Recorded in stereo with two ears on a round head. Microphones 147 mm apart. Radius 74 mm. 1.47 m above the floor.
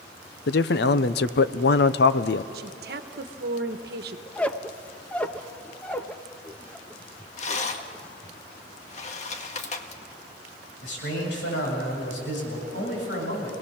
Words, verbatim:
The different elements are put one on top of the other. She tapped the floor impatiently. The strange phenomenon was visible only for a moment.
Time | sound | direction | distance
0.5 | a man speaking | 70° left (ahead or behind) | 0.8 m
2.5 | a woman speaking | 60° right (ahead or behind) | 1.3 m
4.3 | a squeak | 10° left (ahead or behind) | 0.8 m
7.4 | a rattle | 45° left (ahead or behind) | 1.6 m
10.8 | a man speaking | 75° left (ahead or behind) | 7 m